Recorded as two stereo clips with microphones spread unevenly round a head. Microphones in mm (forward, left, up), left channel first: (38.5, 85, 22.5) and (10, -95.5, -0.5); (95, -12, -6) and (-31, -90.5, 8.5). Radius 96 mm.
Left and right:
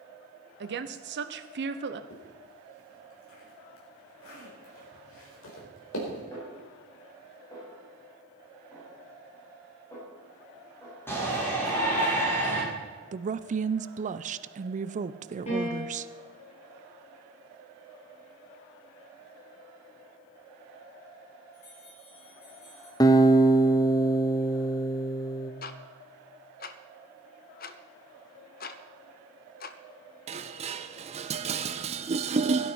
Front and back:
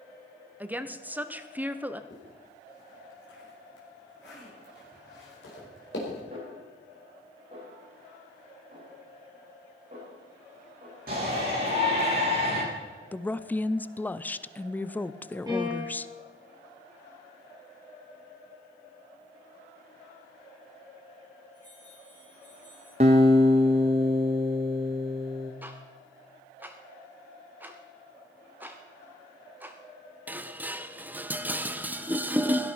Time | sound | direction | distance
0.6 | a woman speaking | 70° right | 1.2 m
2.1 | a zipper | 70° left | 4.5 m
6.3 | a snare drum | 155° left | 7 m
11.1 | a shout | 160° left | 6 m
13.1 | a woman speaking | 50° right | 0.7 m
15.5 | a piano | 140° left | 7.5 m
21.5 | a bell | 135° left | 7.5 m
23.0 | a guitar | 150° left | 0.9 m
25.6 | ticking | 130° left | 0.7 m
30.3 | dishes clattering | 105° right | 0.7 m